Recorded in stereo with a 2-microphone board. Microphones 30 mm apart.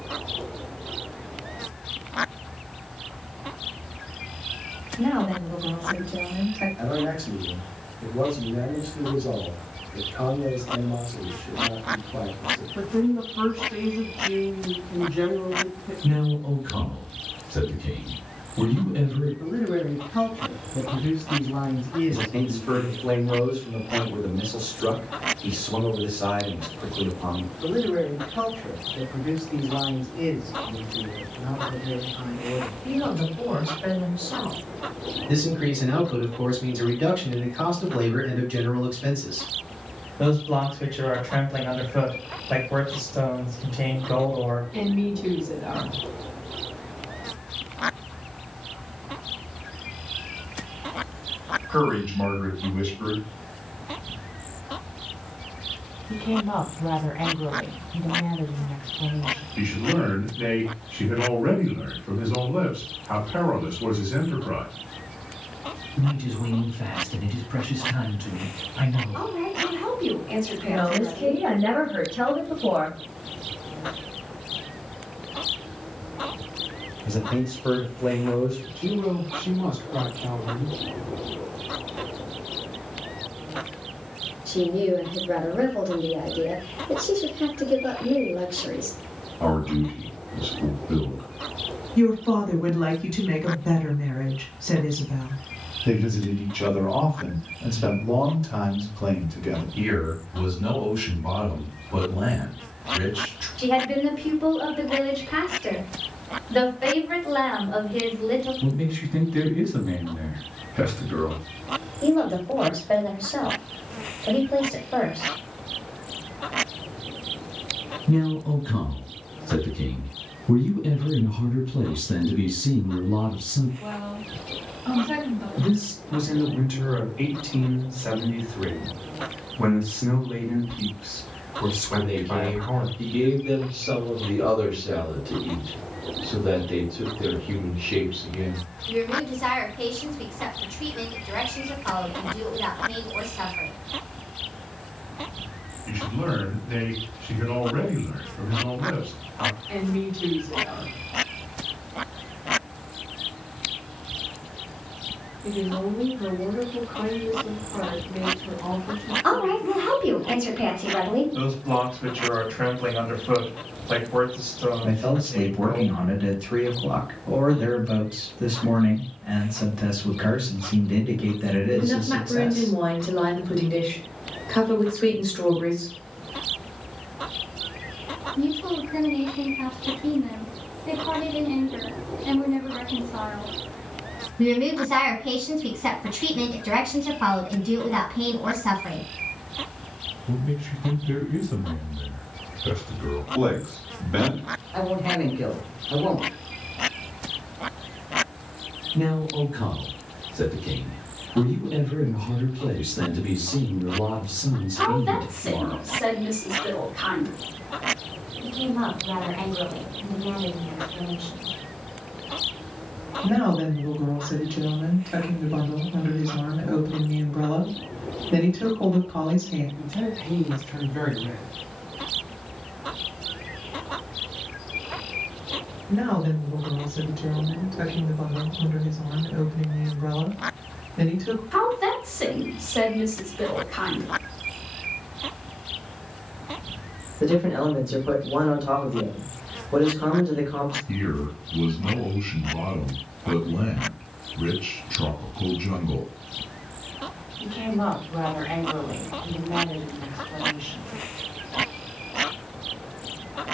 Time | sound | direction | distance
5.0 | a woman speaking | 40° right (ahead or behind) | 2.0 m
6.8 | a man speaking | 30° right (ahead or behind) | 1.6 m
12.8 | a woman speaking | 15° right (ahead or behind) | 1.3 m
16.0 | a man speaking | 35° right (ahead or behind) | 1.8 m
19.4 | a man speaking | 30° left (ahead or behind) | 1.2 m
22.1 | a man speaking | 45° right (ahead or behind) | 1.6 m
27.6 | a man speaking | 15° right (ahead or behind) | 1.2 m
32.8 | a woman speaking | 65° right (ahead or behind) | 2 m
35.3 | a man speaking | 55° right (ahead or behind) | 1.7 m
40.2 | a man speaking | 5° left (ahead or behind) | 1.0 m
44.7 | a woman speaking | 25° right (ahead or behind) | 1.8 m
51.7 | a man speaking | 55° right (ahead or behind) | 1.8 m
56.1 | a woman speaking | 35° left (ahead or behind) | 1.1 m
59.6 | a man speaking | 40° right (ahead or behind) | 1.6 m
66.0 | a man speaking | 55° right (ahead or behind) | 2 m
69.1 | a woman speaking | 20° right (ahead or behind) | 1.1 m
70.7 | a woman speaking | 35° right (ahead or behind) | 1.2 m
77.0 | a man speaking | 20° left (ahead or behind) | 0.9 m
78.8 | a man speaking | 55° right (ahead or behind) | 1.6 m
84.5 | a woman speaking | 55° right (ahead or behind) | 1.9 m
89.4 | a man speaking | 25° right (ahead or behind) | 1.2 m
92.0 | a woman speaking | 25° left (ahead or behind) | 1.2 m
95.8 | a man speaking | 15° right (ahead or behind) | 1.2 m
99.8 | a man speaking | 40° right (ahead or behind) | 1.9 m
103.6 | a woman speaking | 5° right (ahead or behind) | 1.3 m
108.6 | a man speaking | 45° right (ahead or behind) | 2 m
112.0 | a woman speaking | 20° left (ahead or behind) | 1.0 m
118.1 | a man speaking | 30° left (ahead or behind) | 1.1 m
123.8 | a woman speaking | 55° right (ahead or behind) | 1.9 m
125.6 | a man speaking | 40° right (ahead or behind) | 1.9 m
131.9 | a man speaking | 25° right (ahead or behind) | 0.9 m
138.9 | a woman speaking | centre (ahead or behind) | 1.1 m
145.9 | a man speaking | 65° right (ahead or behind) | 2 m
149.7 | a woman speaking | 30° right (ahead or behind) | 1.4 m
155.4 | a woman speaking | 5° right (ahead or behind) | 1.3 m
159.2 | a woman speaking | 30° right (ahead or behind) | 1.0 m
161.3 | a man speaking | 45° right (ahead or behind) | 1.4 m
164.8 | a man speaking | 30° right (ahead or behind) | 1.3 m
171.7 | a woman speaking | 5° left (ahead or behind) | 1.2 m
178.4 | a woman speaking | 20° right (ahead or behind) | 1.8 m
184.4 | a woman speaking | 35° right (ahead or behind) | 2 m
190.3 | a man speaking | 20° left (ahead or behind) | 1.2 m
193.3 | a man speaking | 40° right (ahead or behind) | 1.3 m
194.7 | a man speaking | centre (ahead or behind) | 0.9 m
198.9 | a man speaking | 40° right (ahead or behind) | 1.3 m
204.8 | a woman speaking | 25° right (ahead or behind) | 1.4 m
208.4 | a woman speaking | 15° right (ahead or behind) | 1.8 m
213.2 | a woman speaking | 45° right (ahead or behind) | 1.8 m
219.8 | a man speaking | 10° left (ahead or behind) | 1.2 m
225.9 | a woman speaking | 25° right (ahead or behind) | 2 m
231.5 | a woman speaking | 10° left (ahead or behind) | 1.1 m
237.2 | a man speaking | 30° right (ahead or behind) | 1.2 m
240.9 | a man speaking | 20° left (ahead or behind) | 1.2 m
247.4 | a woman speaking | 25° right (ahead or behind) | 1.2 m